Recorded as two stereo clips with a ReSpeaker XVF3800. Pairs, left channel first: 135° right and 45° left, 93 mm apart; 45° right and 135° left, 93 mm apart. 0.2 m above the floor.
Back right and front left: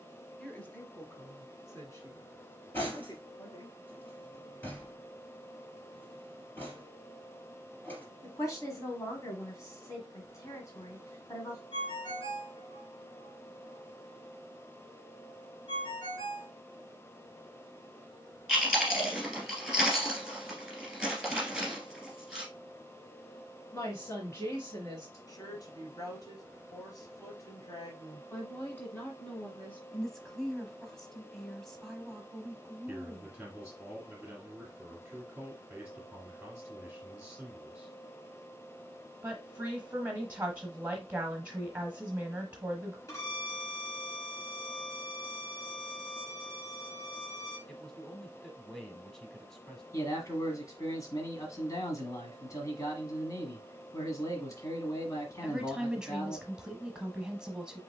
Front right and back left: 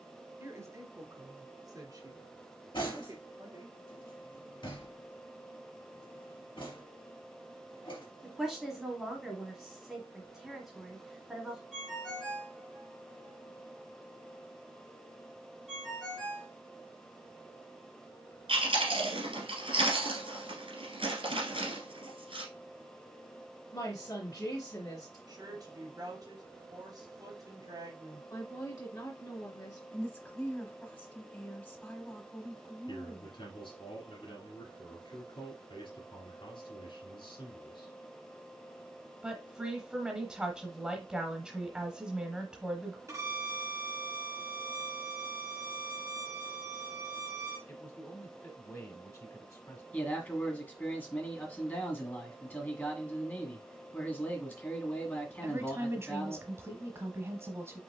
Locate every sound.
0.4 s a woman speaking: 160° left, 1.1 m; by 3.7 s 175° left, 3 m
2.7 s cutlery clinking: 70° right, 3 m
8.2 s a woman speaking: 135° right, 1.8 m
11.7 s a ringtone: 135° right, 1.6 m
18.5 s chewing: 135° left, 2 m
23.7 s a woman speaking: 85° right, 3 m
25.3 s a woman speaking: straight behind, 3.5 m
28.3 s a woman speaking: 70° right, 2 m
29.9 s a woman speaking: 55° right, 1.0 m
32.9 s a man speaking: 30° right, 2 m
39.2 s a woman speaking: 75° left, 1.0 m
43.1 s a violin: straight behind, 1.7 m
47.7 s a man speaking: 55° right, 1.4 m
49.9 s a man speaking: 105° right, 1.5 m
55.4 s a woman speaking: 120° left, 1.1 m